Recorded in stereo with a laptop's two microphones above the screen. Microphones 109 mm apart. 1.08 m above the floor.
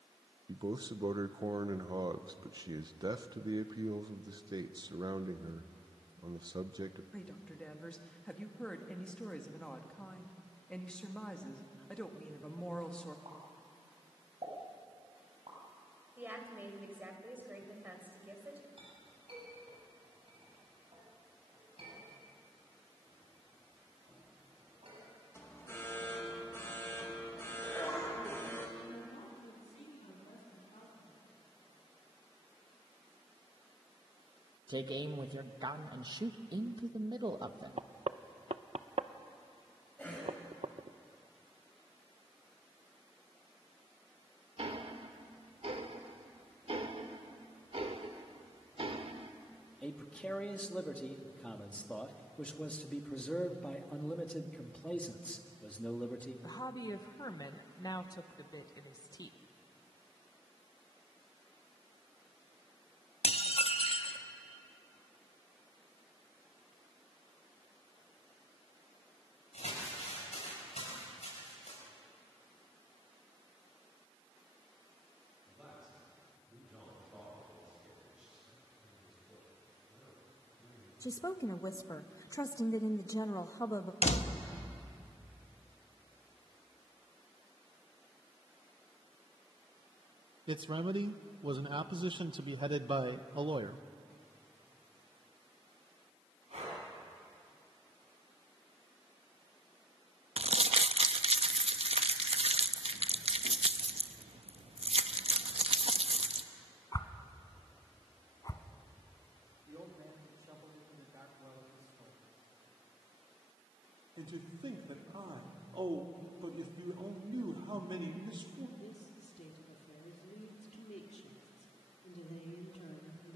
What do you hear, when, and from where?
0.5 s a man speaking: 40° right (ahead or behind), 0.8 m
7.1 s a woman speaking: 10° left (ahead or behind), 1.4 m
13.2 s a pop: 65° right (ahead or behind), 5.5 m
16.2 s a woman speaking: 20° right (ahead or behind), 4.5 m
18.8 s a clink: 55° right (ahead or behind), 6 m
25.4 s an alarm: 25° left (ahead or behind), 2.5 m
28.8 s a woman speaking: 85° left, 8 m
34.7 s a man speaking: 40° right (ahead or behind), 1.0 m
37.8 s knocking: 65° right (ahead or behind), 0.6 m
40.0 s a cough: 15° left (ahead or behind), 6 m
44.6 s ticking: 60° right (ahead or behind), 1.3 m
49.8 s a man speaking: 10° left (ahead or behind), 1.9 m
56.4 s a woman speaking: 35° left (ahead or behind), 1.0 m
63.2 s dishes clattering: 65° left (ahead or behind), 0.9 m
69.5 s crumpling: 85° left, 7 m
75.5 s a man speaking: 5° right (ahead or behind), 7 m
81.0 s a woman speaking: 30° left (ahead or behind), 1.1 m
84.0 s a door slam: 75° left (ahead or behind), 1.1 m
90.5 s a man speaking: 50° right (ahead or behind), 0.8 m
96.5 s breathing: 85° right, 7.5 m
100.4 s crumpling: 65° right (ahead or behind), 0.6 m
106.9 s a whoosh: 30° left (ahead or behind), 1.7 m
109.7 s a man speaking: 30° right (ahead or behind), 2.5 m
114.2 s a man speaking: 50° right (ahead or behind), 2.5 m
118.8 s a woman speaking: 85° left, 2 m